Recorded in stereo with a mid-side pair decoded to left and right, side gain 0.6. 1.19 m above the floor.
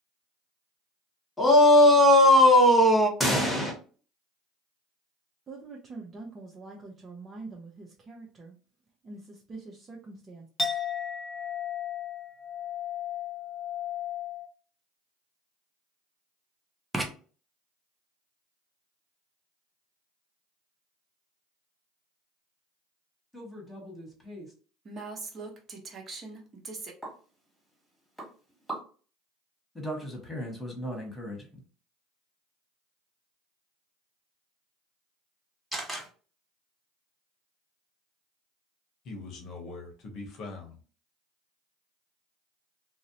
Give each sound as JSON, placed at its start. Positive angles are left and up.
{"t": 1.4, "sound": "a shout", "azimuth_deg": 10, "distance_m": 1.4}
{"t": 3.2, "sound": "a pop", "azimuth_deg": 10, "distance_m": 1.1}
{"t": 5.5, "sound": "a woman speaking", "azimuth_deg": -30, "distance_m": 0.6}
{"t": 10.6, "sound": "a clink", "azimuth_deg": 20, "distance_m": 0.8}
{"t": 16.9, "sound": "writing", "azimuth_deg": -5, "distance_m": 0.6}
{"t": 23.3, "sound": "a woman speaking", "azimuth_deg": 15, "distance_m": 1.2}
{"t": 24.9, "sound": "a woman speaking", "azimuth_deg": -35, "distance_m": 1.0}
{"t": 27.0, "sound": "a pop", "azimuth_deg": 0, "distance_m": 1.5}
{"t": 29.8, "sound": "a man speaking", "azimuth_deg": 15, "distance_m": 1.2}
{"t": 35.7, "sound": "a camera shutter", "azimuth_deg": 10, "distance_m": 1.4}
{"t": 39.0, "sound": "a man speaking", "azimuth_deg": 55, "distance_m": 0.9}